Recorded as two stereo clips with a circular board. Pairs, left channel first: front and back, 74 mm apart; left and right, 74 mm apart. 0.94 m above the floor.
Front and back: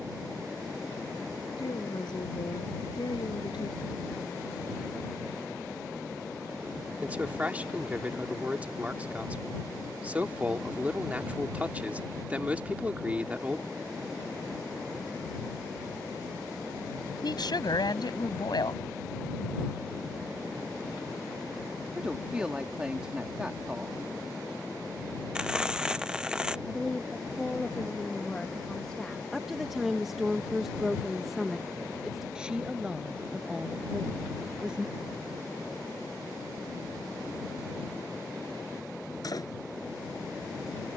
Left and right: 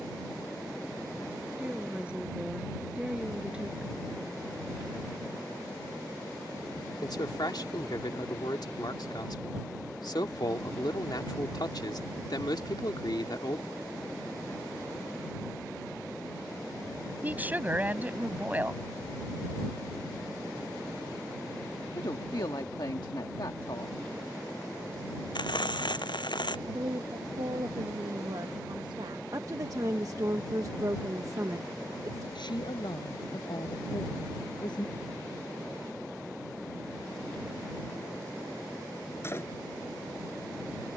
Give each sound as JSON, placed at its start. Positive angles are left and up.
{"t": 1.6, "sound": "a woman speaking", "azimuth_deg": -15}
{"t": 7.0, "sound": "a man speaking", "azimuth_deg": 110}
{"t": 17.2, "sound": "a woman speaking", "azimuth_deg": -20}
{"t": 21.9, "sound": "a woman speaking", "azimuth_deg": 105}
{"t": 25.4, "sound": "frying", "azimuth_deg": 100}
{"t": 26.7, "sound": "a woman speaking", "azimuth_deg": -80}
{"t": 29.3, "sound": "a woman speaking", "azimuth_deg": -95}
{"t": 32.4, "sound": "a woman speaking", "azimuth_deg": 100}
{"t": 39.2, "sound": "a door slam", "azimuth_deg": 35}